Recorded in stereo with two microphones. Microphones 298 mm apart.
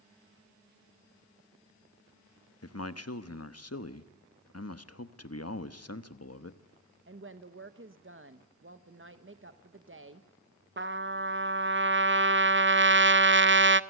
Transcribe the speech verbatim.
If my children are silly, I must hope to be always sensible of it. And when the work is done, won't the night make up for the day?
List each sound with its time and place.
2.6 s a man speaking: 50° left (ahead or behind), 1.0 m
7.1 s a woman speaking: 40° right (ahead or behind), 0.8 m
10.8 s a trumpet: 40° right (ahead or behind), 0.6 m